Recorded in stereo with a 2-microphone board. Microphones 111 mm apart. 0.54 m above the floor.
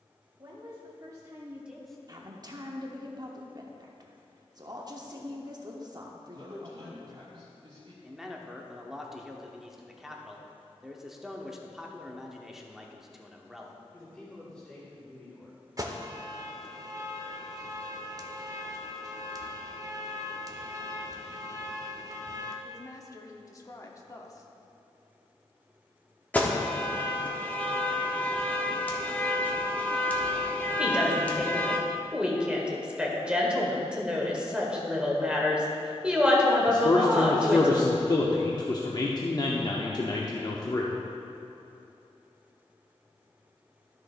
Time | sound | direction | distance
0.4 | a woman speaking | 40° right (ahead or behind) | 2 m
2.1 | a woman speaking | 40° right (ahead or behind) | 0.9 m
6.3 | a man speaking | 50° right (ahead or behind) | 2 m
8.0 | a man speaking | centre (ahead or behind) | 0.9 m
13.9 | a man speaking | 10° left (ahead or behind) | 1.9 m
15.8 | an alarm | 35° right (ahead or behind) | 0.7 m
22.6 | a woman speaking | 30° left (ahead or behind) | 0.8 m
26.3 | an alarm | 15° left (ahead or behind) | 0.9 m
30.8 | a woman speaking | 10° right (ahead or behind) | 1.5 m
36.7 | a man speaking | 40° left (ahead or behind) | 0.7 m